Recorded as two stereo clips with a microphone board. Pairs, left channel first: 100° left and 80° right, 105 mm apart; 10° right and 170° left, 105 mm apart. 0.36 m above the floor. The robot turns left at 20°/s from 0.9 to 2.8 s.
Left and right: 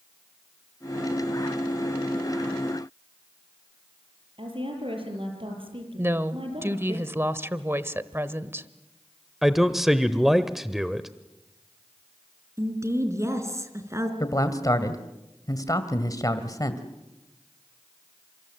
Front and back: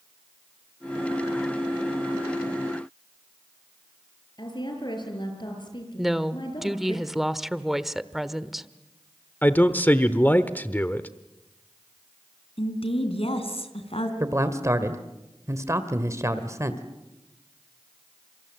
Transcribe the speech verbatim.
As the apparition left off speaking, no, Duty has lost her voice at present. I don't say you'd like to do it. Indeed, yes, a thousand... Sir Blount started, and stopped in his shout of assent.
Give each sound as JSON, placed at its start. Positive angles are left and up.
{"t": 4.4, "sound": "a woman speaking", "azimuth_deg": -50, "distance_m": 7.5}
{"t": 6.0, "sound": "a woman speaking", "azimuth_deg": -105, "distance_m": 1.1}
{"t": 9.4, "sound": "a man speaking", "azimuth_deg": 0, "distance_m": 0.9}
{"t": 12.6, "sound": "a woman speaking", "azimuth_deg": -20, "distance_m": 3.5}
{"t": 14.2, "sound": "a man speaking", "azimuth_deg": 125, "distance_m": 1.6}